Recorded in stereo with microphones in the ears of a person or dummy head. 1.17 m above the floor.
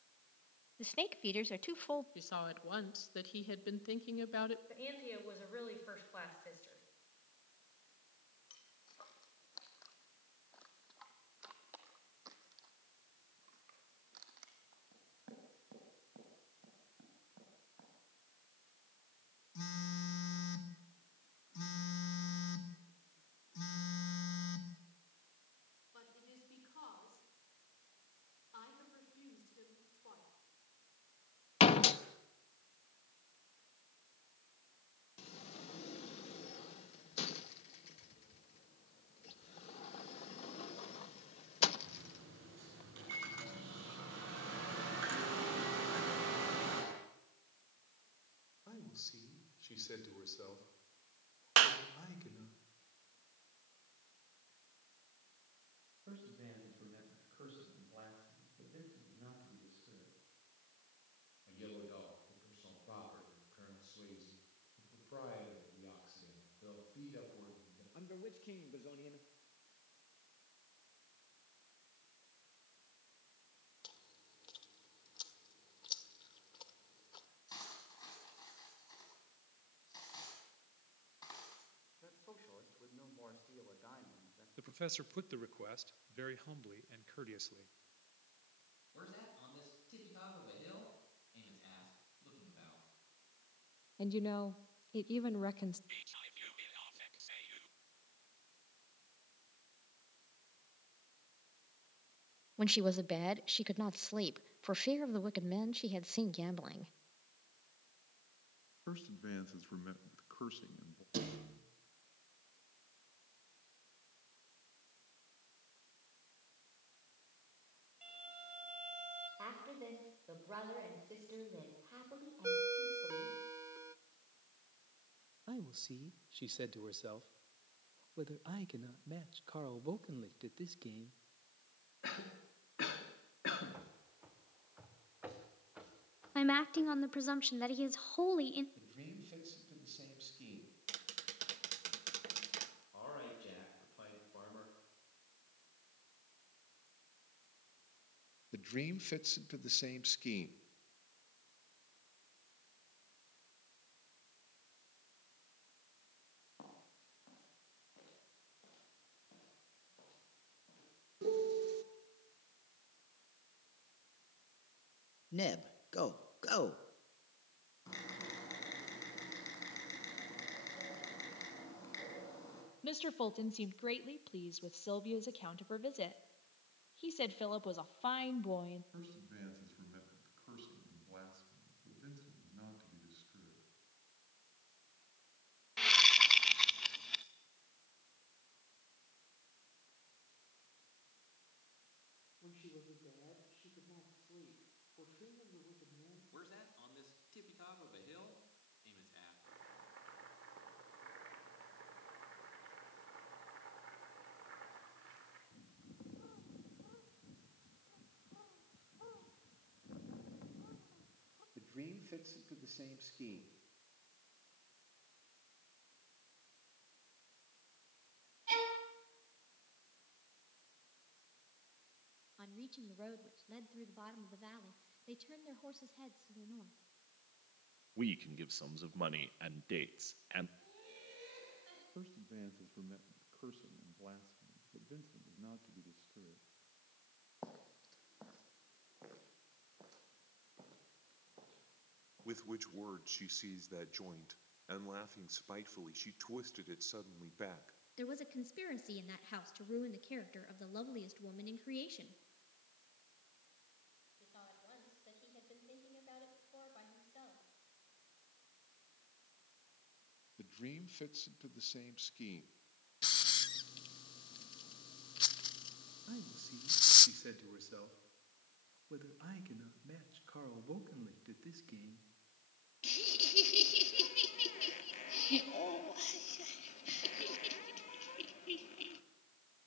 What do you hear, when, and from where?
0.8 s a woman speaking: 5° left (ahead or behind), 0.7 m
2.1 s a woman speaking: 80° left, 1.2 m
4.7 s a woman speaking: 10° left (ahead or behind), 6 m
8.5 s footsteps: 30° left (ahead or behind), 3.5 m; by 14.8 s 60° right (ahead or behind), 3 m
14.9 s knocking: 85° right, 6 m
19.6 s a phone buzzing: 85° left, 1.9 m
25.9 s a woman speaking: 80° left, 5 m
31.6 s a door slam: 35° left (ahead or behind), 1.1 m
35.2 s a sliding door: 30° left (ahead or behind), 0.5 m
41.8 s a microwave: 80° right, 9.5 m
48.7 s a man speaking: 15° left (ahead or behind), 4.5 m
51.6 s a clap: 80° right, 1.3 m
56.1 s a man speaking: 45° right (ahead or behind), 7 m
61.5 s a man speaking: 65° left (ahead or behind), 5.5 m
67.9 s a man speaking: 55° left (ahead or behind), 1.6 m
73.8 s chewing: 30° left (ahead or behind), 1.7 m
77.5 s cutlery clinking: 20° left (ahead or behind), 5.5 m
82.0 s a man speaking: 15° left (ahead or behind), 4 m
84.6 s a man speaking: 55° right (ahead or behind), 0.8 m
88.9 s a man speaking: 75° left (ahead or behind), 7 m
94.0 s a woman speaking: 20° left (ahead or behind), 0.5 m
95.9 s whispering: 35° right (ahead or behind), 0.6 m
102.6 s a woman speaking: 5° right (ahead or behind), 0.6 m
108.9 s a man speaking: 80° left, 1.3 m
111.1 s a thud: 50° right (ahead or behind), 3.5 m
118.0 s a violin: 5° right (ahead or behind), 6.5 m
119.4 s a woman speaking: 20° right (ahead or behind), 4.5 m
122.4 s a ringtone: 15° right (ahead or behind), 0.6 m
125.5 s a man speaking: 25° right (ahead or behind), 0.6 m
132.0 s a cough: 70° left (ahead or behind), 3 m
133.7 s running footsteps: 15° right (ahead or behind), 3 m; by 136.9 s 5° right (ahead or behind), 5 m
136.3 s a woman speaking: 5° left (ahead or behind), 0.6 m
138.8 s a man speaking: 40° right (ahead or behind), 5.5 m
140.9 s tapping: 40° right (ahead or behind), 0.9 m
142.9 s a man speaking: 85° left, 5 m
148.5 s a man speaking: 45° left (ahead or behind), 1.0 m
156.6 s footsteps: 65° left (ahead or behind), 10 m; by 160.9 s 50° left (ahead or behind), 12 m
161.2 s a piano: 65° right (ahead or behind), 2 m
165.3 s a man speaking: 35° left (ahead or behind), 0.7 m
167.9 s typing on a keyboard: 15° left (ahead or behind), 10 m
172.8 s a woman speaking: 35° left (ahead or behind), 0.9 m
178.9 s a man speaking: 65° right (ahead or behind), 6 m
185.8 s a whoosh: 5° left (ahead or behind), 0.7 m
192.4 s a woman speaking: 40° left (ahead or behind), 3.5 m
196.3 s a man speaking: 70° left (ahead or behind), 3.5 m
199.4 s chopping: 75° right (ahead or behind), 4.5 m
205.5 s a bird: 75° left (ahead or behind), 1.6 m
211.6 s a man speaking: 20° right (ahead or behind), 2 m
218.5 s a violin: 50° right (ahead or behind), 5 m
222.4 s a woman speaking: 5° right (ahead or behind), 1.4 m
228.0 s a man speaking: 50° right (ahead or behind), 0.6 m
230.6 s laughter: 80° right, 7 m
231.9 s a man speaking: 40° right (ahead or behind), 1.2 m
237.4 s footsteps: 5° left (ahead or behind), 2.5 m; by 243.2 s 45° right (ahead or behind), 5 m
242.2 s a man speaking: 15° right (ahead or behind), 0.9 m
248.0 s a woman speaking: 50° left (ahead or behind), 1.3 m
254.2 s a woman speaking: 40° left (ahead or behind), 5 m
260.4 s a man speaking: 35° left (ahead or behind), 0.8 m
263.0 s a hiss: 25° left (ahead or behind), 0.6 m
266.1 s a man speaking: 65° right (ahead or behind), 2.5 m
272.8 s laughter: 40° left (ahead or behind), 1.9 m